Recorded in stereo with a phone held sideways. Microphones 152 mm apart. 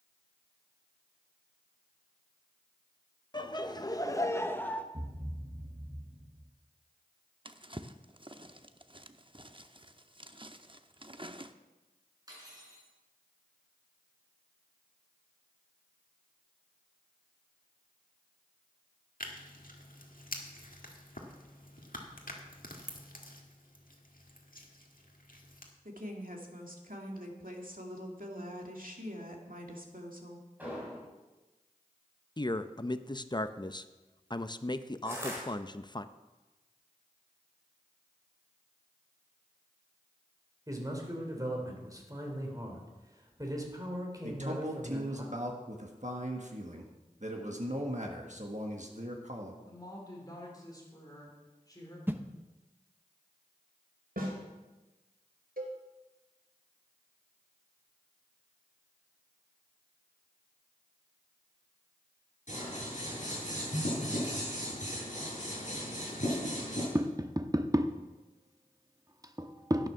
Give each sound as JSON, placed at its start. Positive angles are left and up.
{"t": 3.3, "sound": "laughter", "side_deg": 30, "distance_m": 0.9}
{"t": 4.9, "sound": "a thud", "side_deg": -65, "distance_m": 3.0}
{"t": 7.5, "sound": "a drawer", "side_deg": -35, "distance_m": 0.6}
{"t": 12.3, "sound": "cutlery clinking", "side_deg": -25, "distance_m": 5.5}
{"t": 19.2, "sound": "tearing paper", "side_deg": 65, "distance_m": 1.7}
{"t": 25.9, "sound": "a woman speaking", "side_deg": -65, "distance_m": 2.0}
{"t": 30.6, "sound": "an explosion", "side_deg": -10, "distance_m": 5.5}
{"t": 32.4, "sound": "a man speaking", "side_deg": 30, "distance_m": 0.5}
{"t": 35.0, "sound": "crushing", "side_deg": -15, "distance_m": 4.0}
{"t": 40.7, "sound": "a man speaking", "side_deg": -25, "distance_m": 3.0}
{"t": 44.2, "sound": "a man speaking", "side_deg": -50, "distance_m": 1.4}
{"t": 49.6, "sound": "a woman speaking", "side_deg": 25, "distance_m": 3.0}
{"t": 52.1, "sound": "a whoosh", "side_deg": -15, "distance_m": 0.7}
{"t": 54.2, "sound": "a snare drum", "side_deg": -80, "distance_m": 4.5}
{"t": 55.6, "sound": "a cowbell", "side_deg": -75, "distance_m": 2.5}
{"t": 62.5, "sound": "scissors", "side_deg": 55, "distance_m": 7.5}
{"t": 67.0, "sound": "tapping", "side_deg": -25, "distance_m": 0.6}